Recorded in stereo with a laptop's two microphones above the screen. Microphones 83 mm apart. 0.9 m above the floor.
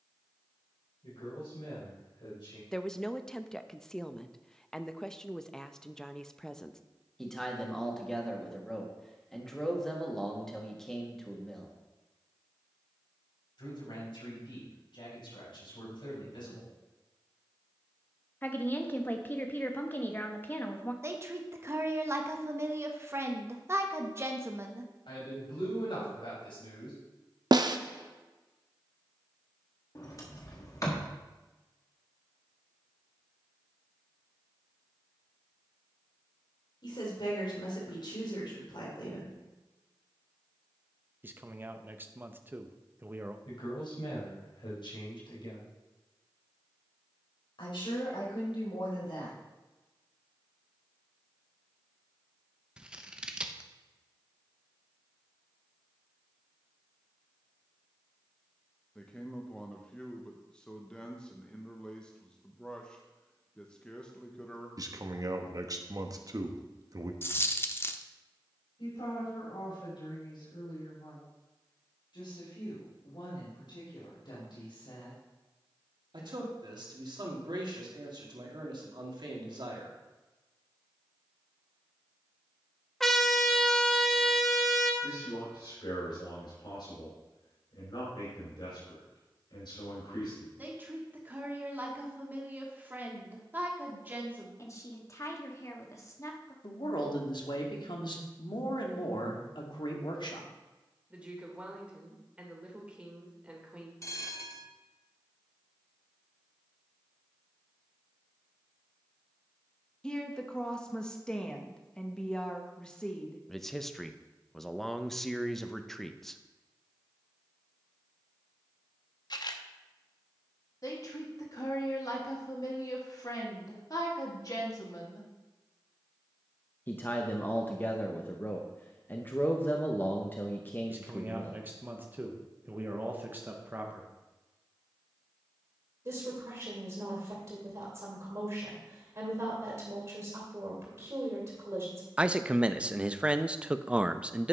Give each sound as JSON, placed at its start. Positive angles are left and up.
{"t": 1.0, "sound": "a man speaking", "side_deg": 85, "distance_m": 4.0}
{"t": 2.7, "sound": "a woman speaking", "side_deg": 5, "distance_m": 0.7}
{"t": 7.2, "sound": "a man speaking", "side_deg": 5, "distance_m": 1.4}
{"t": 13.6, "sound": "a man speaking", "side_deg": 70, "distance_m": 5.5}
{"t": 18.4, "sound": "a woman speaking", "side_deg": 25, "distance_m": 1.3}
{"t": 21.0, "sound": "a woman speaking", "side_deg": -30, "distance_m": 1.0}
{"t": 25.1, "sound": "a man speaking", "side_deg": 80, "distance_m": 5.0}
{"t": 27.5, "sound": "a snare drum", "side_deg": -55, "distance_m": 0.6}
{"t": 29.9, "sound": "a sliding door", "side_deg": 45, "distance_m": 1.5}
{"t": 36.8, "sound": "a woman speaking", "side_deg": 65, "distance_m": 4.0}
{"t": 41.2, "sound": "a man speaking", "side_deg": -25, "distance_m": 0.6}
{"t": 43.5, "sound": "a man speaking", "side_deg": 75, "distance_m": 4.0}
{"t": 47.6, "sound": "a woman speaking", "side_deg": 75, "distance_m": 5.0}
{"t": 52.8, "sound": "scissors", "side_deg": -10, "distance_m": 0.9}
{"t": 59.0, "sound": "a man speaking", "side_deg": 10, "distance_m": 0.9}
{"t": 64.8, "sound": "a man speaking", "side_deg": -45, "distance_m": 1.2}
{"t": 67.2, "sound": "a dropped coin", "side_deg": 30, "distance_m": 0.5}
{"t": 68.8, "sound": "a woman speaking", "side_deg": 70, "distance_m": 5.0}
{"t": 72.1, "sound": "a woman speaking", "side_deg": 65, "distance_m": 4.0}
{"t": 76.1, "sound": "a man speaking", "side_deg": -65, "distance_m": 2.0}
{"t": 83.0, "sound": "a trumpet", "side_deg": 5, "distance_m": 0.8}
{"t": 85.0, "sound": "a man speaking", "side_deg": 70, "distance_m": 5.0}
{"t": 90.6, "sound": "a woman speaking", "side_deg": -20, "distance_m": 1.5}
{"t": 94.6, "sound": "a woman speaking", "side_deg": 40, "distance_m": 1.3}
{"t": 96.6, "sound": "a man speaking", "side_deg": 65, "distance_m": 2.0}
{"t": 101.1, "sound": "a woman speaking", "side_deg": -15, "distance_m": 3.0}
{"t": 104.0, "sound": "a bell", "side_deg": 40, "distance_m": 0.8}
{"t": 110.0, "sound": "a woman speaking", "side_deg": 10, "distance_m": 1.0}
{"t": 113.5, "sound": "a man speaking", "side_deg": 5, "distance_m": 0.5}
{"t": 119.3, "sound": "a camera shutter", "side_deg": 55, "distance_m": 0.8}
{"t": 120.8, "sound": "a woman speaking", "side_deg": 45, "distance_m": 1.9}
{"t": 126.9, "sound": "a man speaking", "side_deg": 25, "distance_m": 0.7}
{"t": 130.9, "sound": "a man speaking", "side_deg": -25, "distance_m": 1.0}
{"t": 136.1, "sound": "a woman speaking", "side_deg": -40, "distance_m": 2.5}
{"t": 142.2, "sound": "a man speaking", "side_deg": -15, "distance_m": 0.6}